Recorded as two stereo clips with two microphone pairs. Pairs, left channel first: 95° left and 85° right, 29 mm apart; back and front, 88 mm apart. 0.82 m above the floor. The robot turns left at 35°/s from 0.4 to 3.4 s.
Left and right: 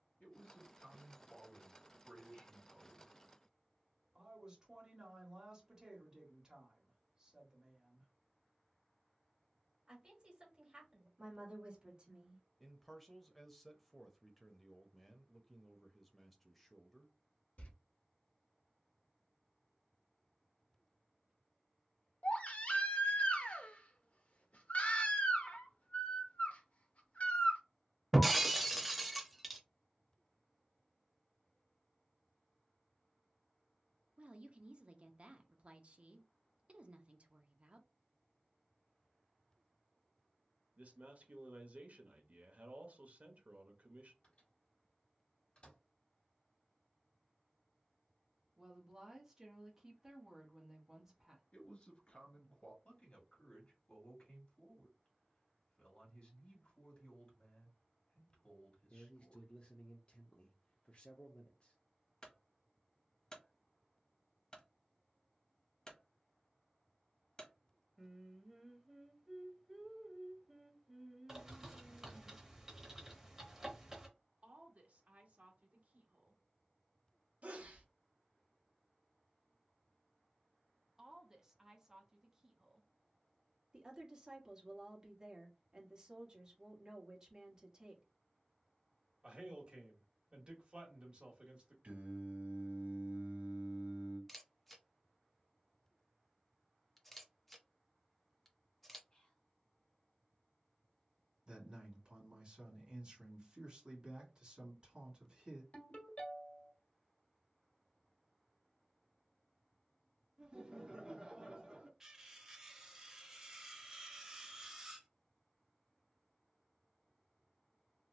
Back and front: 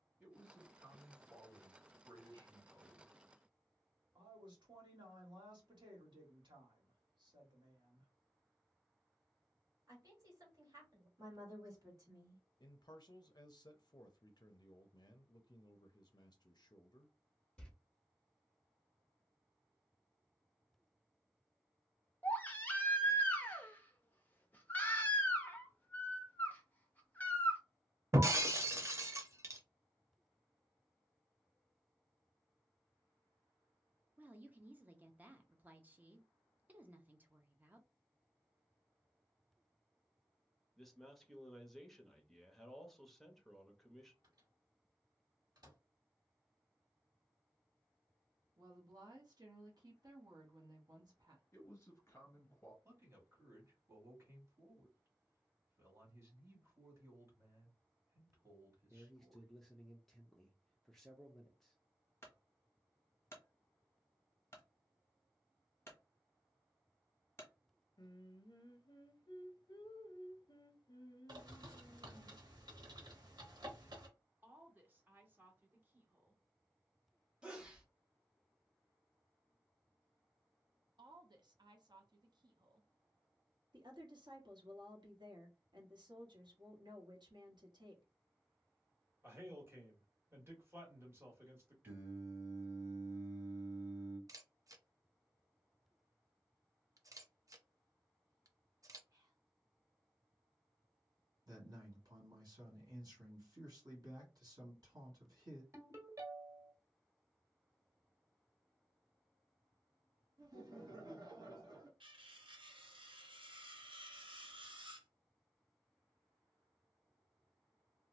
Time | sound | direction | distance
0.2 | a man speaking | 80° left | 1.9 m
4.2 | a woman speaking | 20° right | 1.5 m
9.9 | a woman speaking | 30° right | 1.7 m
11.2 | a woman speaking | 35° right | 1.7 m
12.6 | a man speaking | straight behind | 0.5 m
17.6 | a door slam | 110° left | 0.9 m
22.2 | a baby crying | 120° left | 0.7 m
28.1 | breaking glass | straight ahead | 0.6 m
34.2 | a woman speaking | 60° right | 0.6 m
40.8 | a man speaking | 90° right | 0.8 m
44.2 | a microwave | 45° left | 1.5 m
48.6 | a woman speaking | 10° right | 1.0 m
51.5 | a man speaking | 130° left | 1.5 m
52.9 | a man speaking | 55° left | 1.8 m
58.9 | a man speaking | 95° left | 0.6 m
62.2 | a clunk | 140° left | 0.9 m
68.0 | singing | 170° right | 0.5 m
71.3 | a bird | 15° right | 0.8 m
74.4 | a woman speaking | 60° right | 1.1 m
77.4 | a sneeze | 75° right | 1.0 m
81.0 | a woman speaking | 20° right | 0.8 m
83.7 | a woman speaking | 20° right | 1.2 m
89.2 | a man speaking | 50° right | 1.5 m
91.8 | singing | 60° right | 1.4 m
94.3 | a camera shutter | 15° left | 0.5 m
99.1 | whispering | 40° left | 0.5 m
101.5 | a man speaking | 30° right | 1.9 m
105.7 | a ringtone | 60° left | 1.4 m
110.4 | laughter | 30° right | 0.9 m
112.0 | cutlery clinking | 10° right | 0.6 m